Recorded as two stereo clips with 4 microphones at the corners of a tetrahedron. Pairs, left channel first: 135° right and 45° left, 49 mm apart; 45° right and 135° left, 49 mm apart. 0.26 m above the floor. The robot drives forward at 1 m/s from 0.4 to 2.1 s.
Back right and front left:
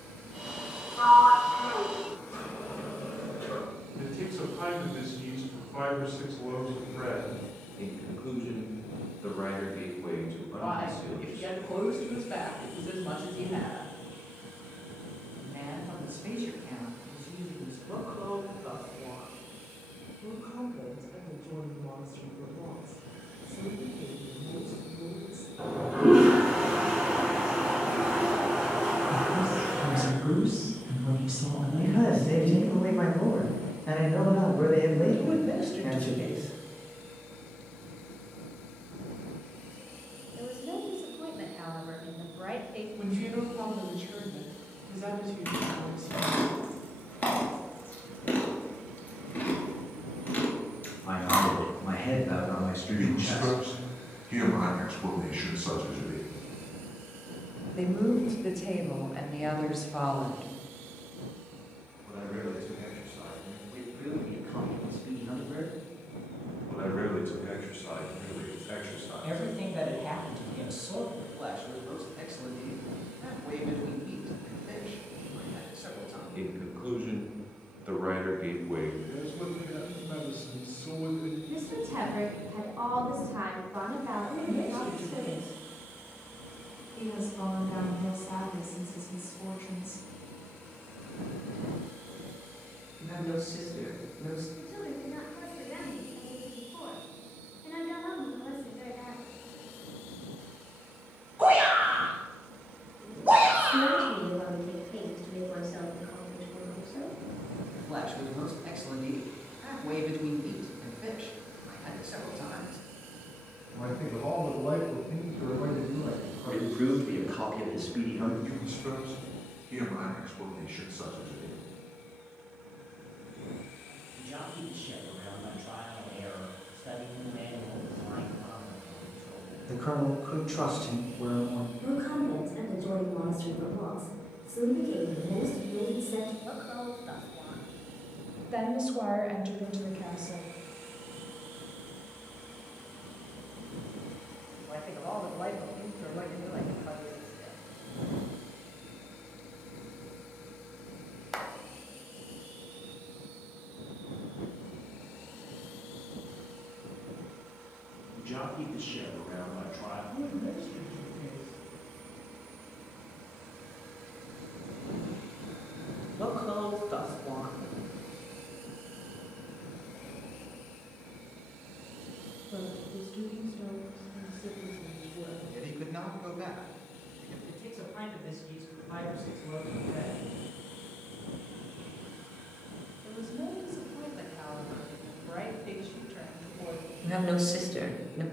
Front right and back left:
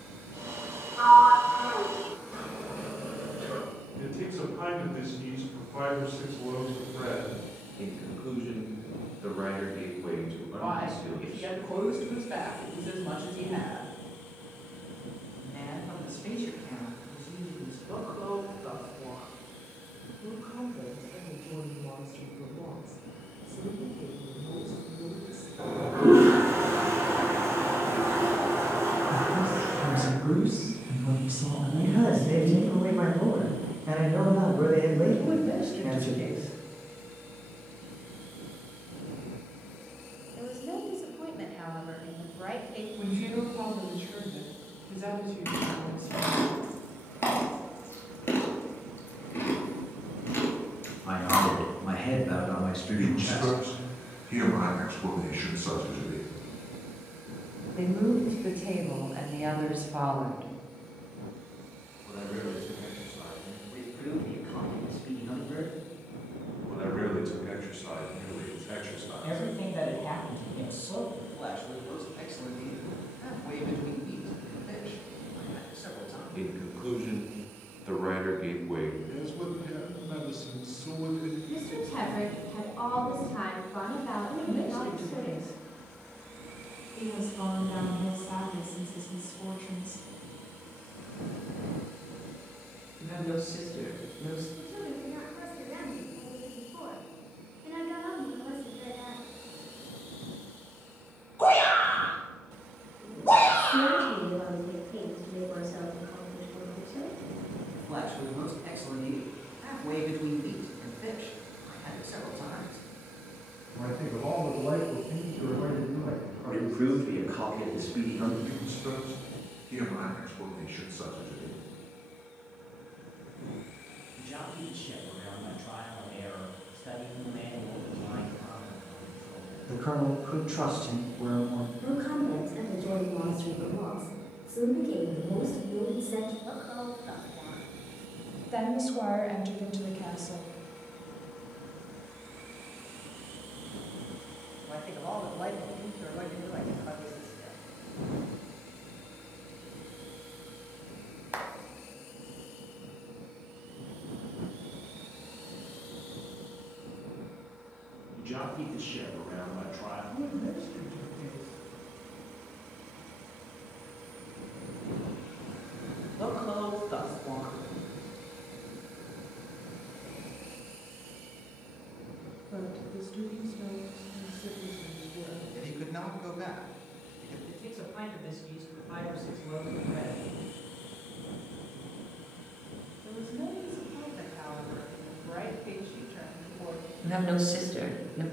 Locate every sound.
1.0 s a sliding door: 145° right, 2 m; by 3.6 s 160° right, 3 m
4.0 s a man speaking: 145° left, 2.5 m
7.8 s a man speaking: 150° right, 2.5 m
10.6 s a man speaking: 175° left, 1.7 m
15.3 s a woman speaking: 10° left, 1.6 m
17.9 s a woman speaking: 95° left, 2.5 m
20.2 s a woman speaking: 140° right, 2.5 m
25.6 s a toilet flushing: 115° left, 1.7 m
29.1 s a woman speaking: 110° left, 1.9 m
31.8 s a man speaking: 170° left, 2.0 m
35.2 s a woman speaking: 125° left, 1.5 m
40.4 s a woman speaking: 70° left, 1.0 m
43.0 s a woman speaking: 110° left, 1.6 m
45.5 s chewing: 85° right, 1.4 m
51.0 s a man speaking: 120° right, 2 m
53.0 s a man speaking: 110° left, 2.5 m
57.8 s a woman speaking: 145° left, 1.1 m
62.1 s a man speaking: 20° left, 1.5 m
63.7 s a man speaking: 15° left, 1.5 m
66.7 s a man speaking: 135° right, 1.5 m
69.2 s a man speaking: 35° right, 1.8 m
71.2 s a man speaking: 5° right, 1.6 m
76.3 s a man speaking: 75° left, 1.1 m
79.1 s a man speaking: 150° right, 1.3 m
81.5 s a woman speaking: 30° left, 2 m
84.3 s a woman speaking: 115° right, 2 m
87.0 s a woman speaking: 105° right, 2.5 m
93.0 s a man speaking: 110° right, 2 m
94.6 s a woman speaking: 170° left, 2 m
101.4 s a shout: straight ahead, 1.6 m
103.7 s a woman speaking: 155° left, 2 m
107.7 s a man speaking: 110° left, 1.6 m
113.7 s a man speaking: 130° right, 3 m
116.5 s a man speaking: 130° left, 2 m
118.4 s a man speaking: 105° left, 2.5 m
124.2 s a man speaking: 10° left, 1.9 m
129.7 s a man speaking: 150° left, 0.9 m
131.8 s a woman speaking: 155° right, 3 m
136.4 s a woman speaking: 130° left, 1.3 m
138.5 s a woman speaking: 55° left, 0.9 m
144.7 s a man speaking: 135° right, 1.1 m
151.3 s a clap: 140° left, 0.9 m
158.2 s a man speaking: 170° right, 2 m
160.1 s a woman speaking: 170° left, 1.9 m
166.2 s a woman speaking: 75° right, 1.3 m
172.5 s a woman speaking: 120° right, 1.0 m
175.5 s a man speaking: 40° left, 0.9 m
177.4 s a man speaking: 125° right, 2.5 m
183.0 s a woman speaking: 130° left, 1.1 m
187.0 s a man speaking: 115° left, 1.0 m